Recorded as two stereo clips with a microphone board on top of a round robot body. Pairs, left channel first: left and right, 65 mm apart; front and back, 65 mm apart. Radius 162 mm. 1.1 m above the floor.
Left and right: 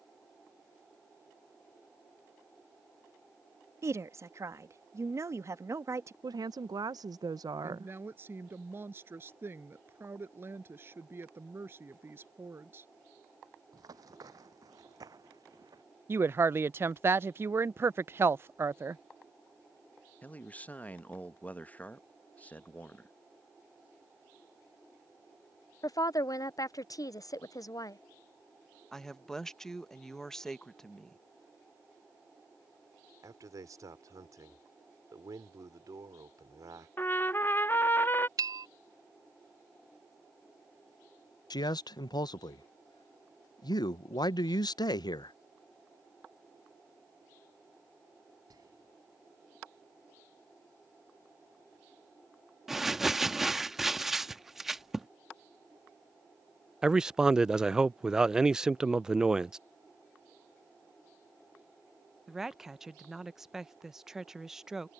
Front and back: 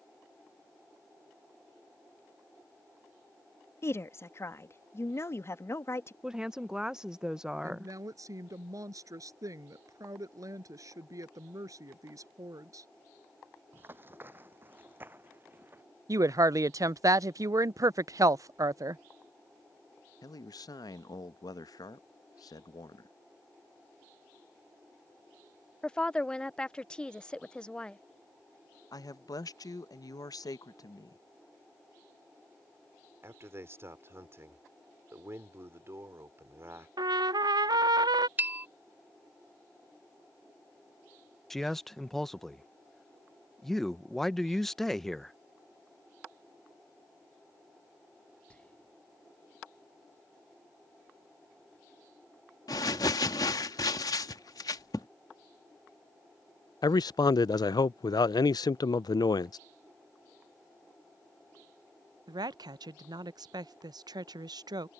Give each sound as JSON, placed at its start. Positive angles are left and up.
{"t": 3.8, "sound": "a woman speaking", "azimuth_deg": -50}
{"t": 6.2, "sound": "a woman speaking", "azimuth_deg": -100}
{"t": 7.6, "sound": "a woman speaking", "azimuth_deg": -150}
{"t": 13.7, "sound": "running footsteps", "azimuth_deg": -125}
{"t": 16.1, "sound": "a woman speaking", "azimuth_deg": -145}
{"t": 20.2, "sound": "a man speaking", "azimuth_deg": 20}
{"t": 25.8, "sound": "a woman speaking", "azimuth_deg": 75}
{"t": 28.9, "sound": "a woman speaking", "azimuth_deg": 5}
{"t": 33.2, "sound": "a man speaking", "azimuth_deg": -130}
{"t": 37.0, "sound": "a trumpet", "azimuth_deg": 155}
{"t": 38.4, "sound": "a bell", "azimuth_deg": -120}
{"t": 41.5, "sound": "a man speaking", "azimuth_deg": 85}
{"t": 48.5, "sound": "whispering", "azimuth_deg": -70}
{"t": 52.7, "sound": "crumpling", "azimuth_deg": -5}
{"t": 56.8, "sound": "a man speaking", "azimuth_deg": -10}
{"t": 62.3, "sound": "a woman speaking", "azimuth_deg": -175}